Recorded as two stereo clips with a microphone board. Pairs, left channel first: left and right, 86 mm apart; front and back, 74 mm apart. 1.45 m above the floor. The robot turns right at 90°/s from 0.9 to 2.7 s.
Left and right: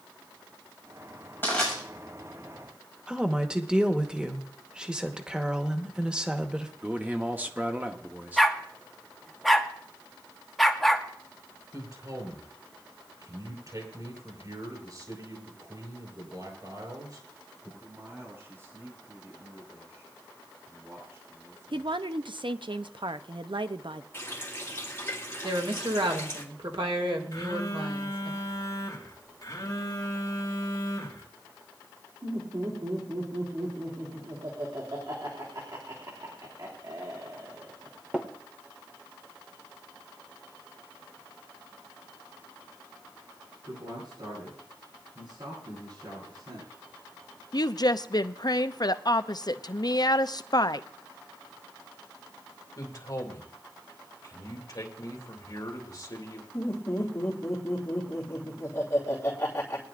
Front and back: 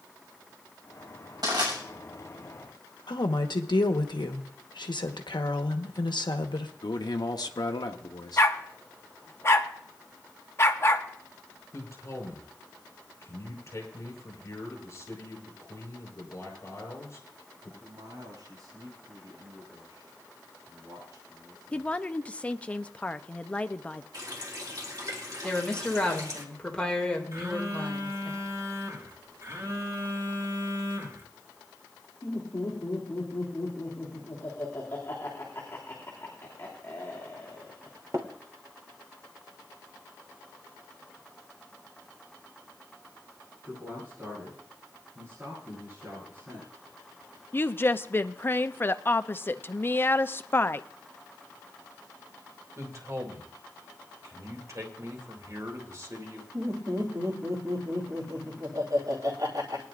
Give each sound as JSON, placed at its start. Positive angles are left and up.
{"t": 1.4, "sound": "crushing", "azimuth_deg": 155, "distance_m": 6.5}
{"t": 3.1, "sound": "a woman speaking", "azimuth_deg": -10, "distance_m": 1.2}
{"t": 6.8, "sound": "a man speaking", "azimuth_deg": -20, "distance_m": 0.9}
{"t": 8.4, "sound": "a dog barking", "azimuth_deg": 0, "distance_m": 1.0}
{"t": 11.7, "sound": "a man speaking", "azimuth_deg": -50, "distance_m": 4.5}
{"t": 17.8, "sound": "a man speaking", "azimuth_deg": -150, "distance_m": 6.5}
{"t": 21.7, "sound": "a woman speaking", "azimuth_deg": -75, "distance_m": 0.6}
{"t": 24.1, "sound": "a running tap", "azimuth_deg": 150, "distance_m": 2.0}
{"t": 25.4, "sound": "a woman speaking", "azimuth_deg": -80, "distance_m": 2.5}
{"t": 27.3, "sound": "a phone buzzing", "azimuth_deg": 135, "distance_m": 2.5}
{"t": 32.2, "sound": "laughter", "azimuth_deg": -65, "distance_m": 3.0}
{"t": 38.1, "sound": "tapping", "azimuth_deg": -160, "distance_m": 1.6}
{"t": 43.6, "sound": "a man speaking", "azimuth_deg": -110, "distance_m": 9.0}
{"t": 47.5, "sound": "a woman speaking", "azimuth_deg": 55, "distance_m": 0.5}
{"t": 52.8, "sound": "a man speaking", "azimuth_deg": 135, "distance_m": 2.5}
{"t": 56.5, "sound": "laughter", "azimuth_deg": 155, "distance_m": 3.0}